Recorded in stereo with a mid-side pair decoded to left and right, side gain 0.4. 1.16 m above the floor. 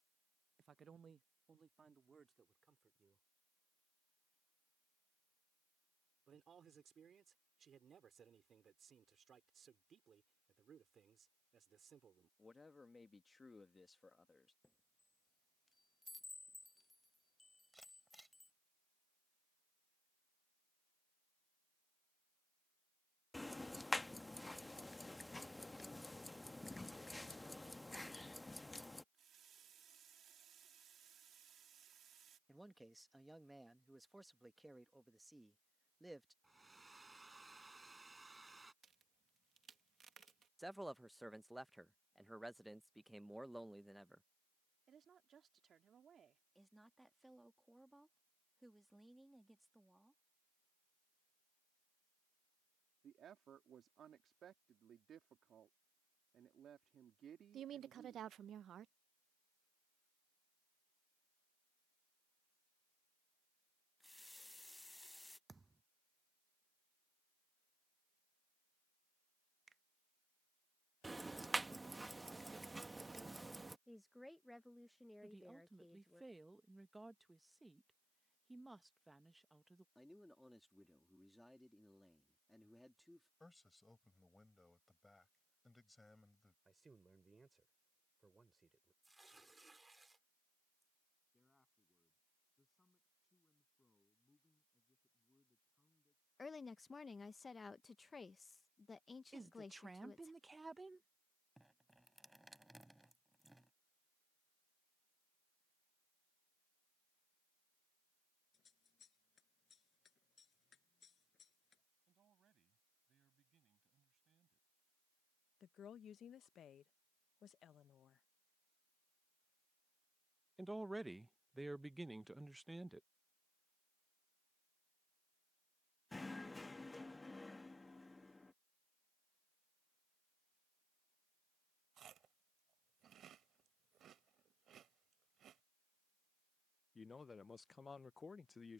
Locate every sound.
0.6 s a man speaking: 55° right; by 3.2 s 40° right
6.3 s a man speaking: 55° right
12.4 s a man speaking: 30° left
14.6 s a chime: 15° left
17.7 s a camera shutter: 10° right
23.3 s ticking: 20° left
29.1 s a running tap: 65° right
32.5 s a man speaking: 10° right
36.4 s a hair dryer: 20° right
38.8 s a crack: 50° right
40.6 s a man speaking: 5° right
44.9 s a woman speaking: 55° right
46.5 s a woman speaking: 10° right
53.0 s a woman speaking: 65° right
57.5 s a woman speaking: 65° right
64.0 s a running tap: 20° left
65.5 s a thud: 25° right
69.7 s a finger snap: 35° right
71.0 s ticking: 20° right
73.9 s a woman speaking: 10° left
75.2 s a woman speaking: 15° right
80.0 s a man speaking: 10° left
83.4 s a man speaking: 20° left
86.7 s a man speaking: 30° right
89.0 s tearing paper: 25° right
91.3 s a man speaking: 25° left
96.4 s a woman speaking: 35° left
99.3 s a woman speaking: 20° right
101.6 s dripping: 10° right
108.5 s scissors: 55° left
112.1 s a man speaking: 60° right
115.6 s a woman speaking: 65° left
120.6 s a man speaking: 10° right
126.1 s knocking: 25° left
132.0 s chewing: 65° right
136.9 s a man speaking: 35° left